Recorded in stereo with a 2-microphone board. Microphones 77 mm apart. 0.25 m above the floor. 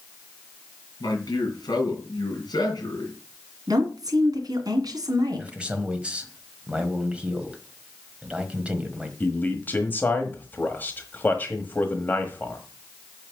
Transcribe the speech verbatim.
My dear fellow, you exaggerate. Don't seem to feel anxious, Mike. After some weeks, my wound healed, and I continued my... He leaped inside the thrust, clutching for the knife arm.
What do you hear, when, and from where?
1.0 s a man speaking: 60° left (ahead or behind), 5 m
3.7 s a woman speaking: 60° right (ahead or behind), 2 m
5.4 s a man speaking: 15° right (ahead or behind), 1.3 m
9.2 s a man speaking: 25° left (ahead or behind), 1.2 m